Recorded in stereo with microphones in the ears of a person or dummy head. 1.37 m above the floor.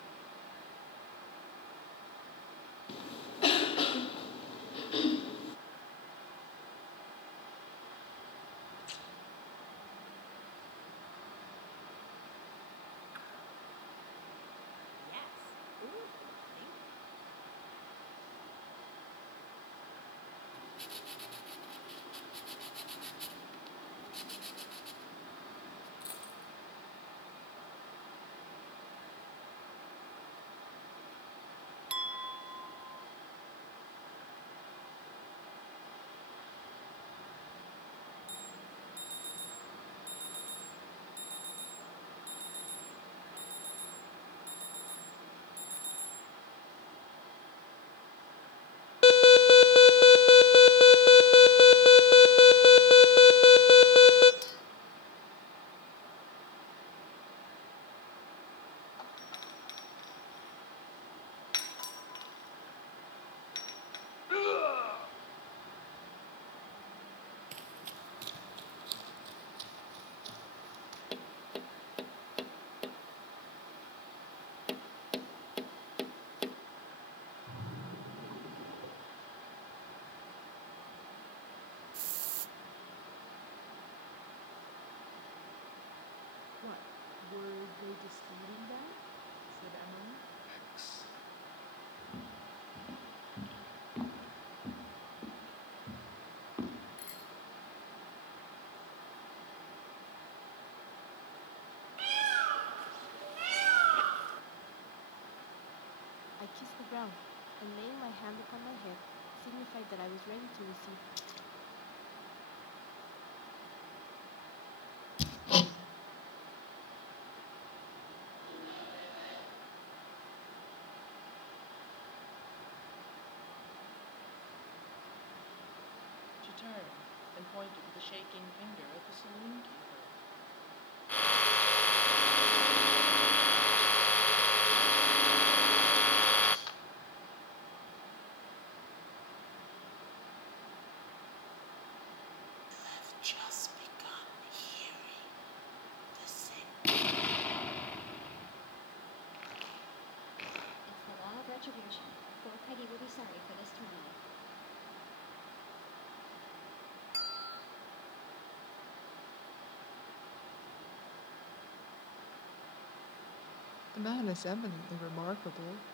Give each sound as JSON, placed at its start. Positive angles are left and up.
{"t": 2.9, "sound": "a cough", "side_deg": 25, "distance_m": 0.7}
{"t": 8.8, "sound": "tearing paper", "side_deg": 80, "distance_m": 2.5}
{"t": 13.1, "sound": "a whoosh", "side_deg": -10, "distance_m": 5.5}
{"t": 15.0, "sound": "a woman speaking", "side_deg": -45, "distance_m": 1.8}
{"t": 20.5, "sound": "writing", "side_deg": 0, "distance_m": 4.0}
{"t": 26.0, "sound": "a dropped coin", "side_deg": 25, "distance_m": 4.0}
{"t": 31.9, "sound": "a clink", "side_deg": -10, "distance_m": 1.0}
{"t": 38.3, "sound": "an alarm", "side_deg": -10, "distance_m": 3.0}
{"t": 49.0, "sound": "an alarm", "side_deg": 30, "distance_m": 1.0}
{"t": 54.4, "sound": "a clink", "side_deg": 25, "distance_m": 1.9}
{"t": 59.0, "sound": "a doorbell", "side_deg": 20, "distance_m": 1.5}
{"t": 64.3, "sound": "a scream", "side_deg": 35, "distance_m": 3.5}
{"t": 67.5, "sound": "running footsteps", "side_deg": -45, "distance_m": 1.9}
{"t": 71.1, "sound": "tapping", "side_deg": 0, "distance_m": 1.4}
{"t": 77.5, "sound": "a splash", "side_deg": -80, "distance_m": 5.0}
{"t": 81.9, "sound": "a hiss", "side_deg": -85, "distance_m": 0.7}
{"t": 86.6, "sound": "a woman speaking", "side_deg": -60, "distance_m": 1.4}
{"t": 90.5, "sound": "whispering", "side_deg": 45, "distance_m": 7.5}
{"t": 92.0, "sound": "footsteps", "side_deg": 10, "distance_m": 9.0}
{"t": 97.0, "sound": "a bicycle bell", "side_deg": 55, "distance_m": 5.0}
{"t": 102.0, "sound": "a bird", "side_deg": -40, "distance_m": 0.8}
{"t": 106.4, "sound": "a woman speaking", "side_deg": 70, "distance_m": 0.9}
{"t": 111.2, "sound": "a splash", "side_deg": 75, "distance_m": 0.9}
{"t": 115.2, "sound": "hammering", "side_deg": 30, "distance_m": 1.1}
{"t": 118.3, "sound": "a shout", "side_deg": -75, "distance_m": 9.5}
{"t": 126.4, "sound": "a woman speaking", "side_deg": 5, "distance_m": 2.0}
{"t": 131.1, "sound": "a drill", "side_deg": 10, "distance_m": 1.2}
{"t": 136.7, "sound": "a clap", "side_deg": 25, "distance_m": 2.5}
{"t": 142.7, "sound": "whispering", "side_deg": -85, "distance_m": 1.8}
{"t": 146.8, "sound": "an explosion", "side_deg": 5, "distance_m": 1.3}
{"t": 149.3, "sound": "a crack", "side_deg": 0, "distance_m": 9.0}
{"t": 150.9, "sound": "a woman speaking", "side_deg": 35, "distance_m": 2.0}
{"t": 157.1, "sound": "a bell", "side_deg": -10, "distance_m": 2.5}
{"t": 163.9, "sound": "a woman speaking", "side_deg": 20, "distance_m": 1.1}